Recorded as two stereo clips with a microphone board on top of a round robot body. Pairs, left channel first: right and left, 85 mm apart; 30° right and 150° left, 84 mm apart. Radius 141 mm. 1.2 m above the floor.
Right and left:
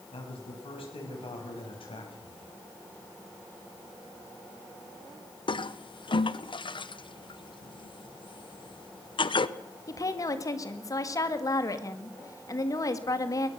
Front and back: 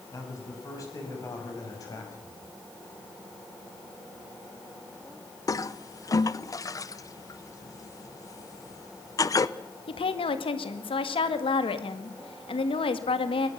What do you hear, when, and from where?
0.1 s a man speaking: 80° right, 8 m
5.5 s a toilet flushing: 75° right, 1.0 m
9.9 s a woman speaking: 40° right, 2 m